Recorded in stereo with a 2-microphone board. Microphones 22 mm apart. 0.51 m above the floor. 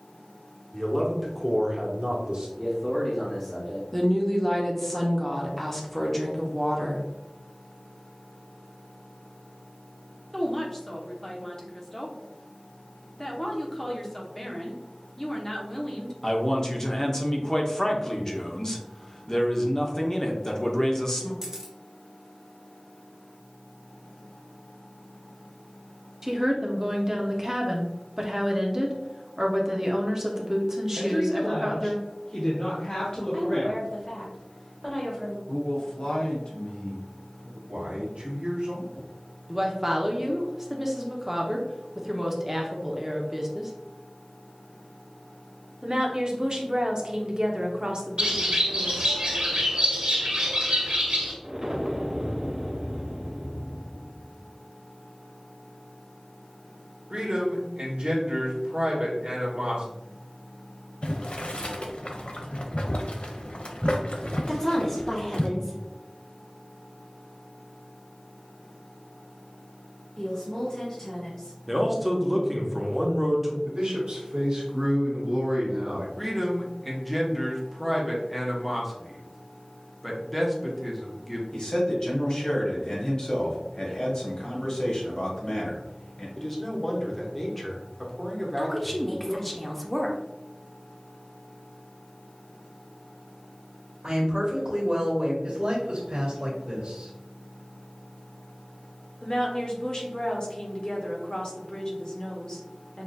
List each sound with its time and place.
0.7 s a man speaking: 15° left (ahead or behind), 1.3 m; by 2.5 s 55° right (ahead or behind), 1.5 m
2.6 s a man speaking: 15° left (ahead or behind), 1.0 m
3.9 s a woman speaking: 20° left (ahead or behind), 0.9 m
10.3 s a woman speaking: 30° left (ahead or behind), 0.9 m
16.2 s a man speaking: 35° left (ahead or behind), 0.8 m
21.4 s a camera shutter: 25° right (ahead or behind), 0.9 m
26.2 s a woman speaking: 20° right (ahead or behind), 0.7 m
30.9 s a woman speaking: 50° left (ahead or behind), 1.0 m
33.3 s a woman speaking: 30° left (ahead or behind), 1.5 m
35.5 s a man speaking: 55° left (ahead or behind), 1.1 m
37.7 s a man speaking: 70° right (ahead or behind), 1.8 m
39.5 s a woman speaking: 15° right (ahead or behind), 0.7 m
45.8 s a woman speaking: 35° right (ahead or behind), 0.8 m
48.2 s a bird: 55° right (ahead or behind), 2.0 m
51.4 s an explosion: 25° right (ahead or behind), 0.8 m
57.1 s a man speaking: 55° right (ahead or behind), 1.6 m
61.0 s boiling: 70° left (ahead or behind), 0.6 m
64.5 s a woman speaking: 30° left (ahead or behind), 1.0 m
70.2 s a woman speaking: 40° left (ahead or behind), 1.3 m
71.7 s a man speaking: centre (ahead or behind), 0.9 m
73.7 s a man speaking: 55° right (ahead or behind), 2 m
76.2 s a man speaking: 5° left (ahead or behind), 1.0 m
81.5 s a man speaking: 40° left (ahead or behind), 1.9 m
86.4 s a man speaking: 25° left (ahead or behind), 1.1 m
88.6 s a woman speaking: 5° left (ahead or behind), 0.9 m
94.0 s a woman speaking: 40° right (ahead or behind), 1.9 m
95.4 s a man speaking: 60° right (ahead or behind), 1.8 m
99.2 s a woman speaking: 50° left (ahead or behind), 1.0 m